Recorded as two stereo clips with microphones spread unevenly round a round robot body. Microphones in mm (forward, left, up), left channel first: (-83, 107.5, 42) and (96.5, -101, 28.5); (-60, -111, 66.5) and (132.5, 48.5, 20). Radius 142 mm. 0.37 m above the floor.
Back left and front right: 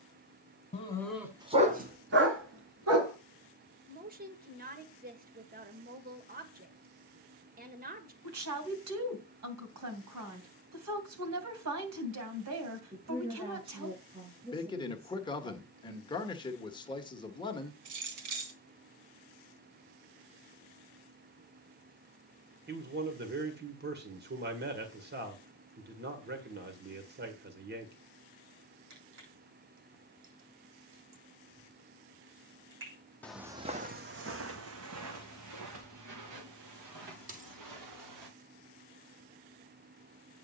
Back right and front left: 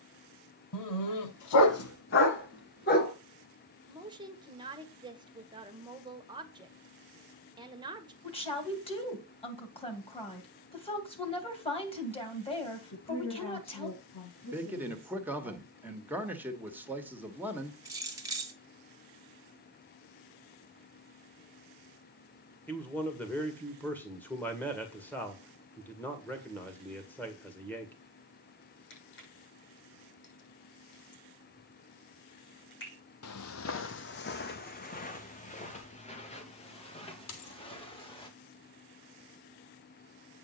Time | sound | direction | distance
0.7 | a dog barking | 160° right | 1.1 m
3.9 | a woman speaking | 10° right | 1.7 m
8.2 | a woman speaking | 70° right | 3 m
12.9 | a woman speaking | 120° right | 5 m
14.5 | a man speaking | 80° left | 1.3 m
17.9 | keys jangling | 35° right | 2.5 m
22.7 | a man speaking | 45° right | 1.8 m
28.9 | crushing | 95° right | 6.5 m
33.2 | footsteps | 145° right | 0.6 m
37.3 | a dropped coin | 110° right | 1.7 m